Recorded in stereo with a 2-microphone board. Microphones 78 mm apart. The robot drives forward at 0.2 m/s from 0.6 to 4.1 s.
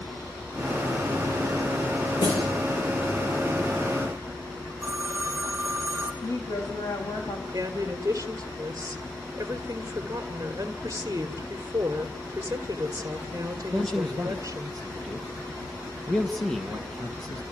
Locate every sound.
2.2 s a snare drum: 80° left, 7.5 m
4.8 s a phone ringing: 30° right (ahead or behind), 3 m
6.2 s a woman speaking: 40° left (ahead or behind), 8 m
7.5 s a woman speaking: 40° right (ahead or behind), 1.9 m
13.7 s a man speaking: 5° left (ahead or behind), 3 m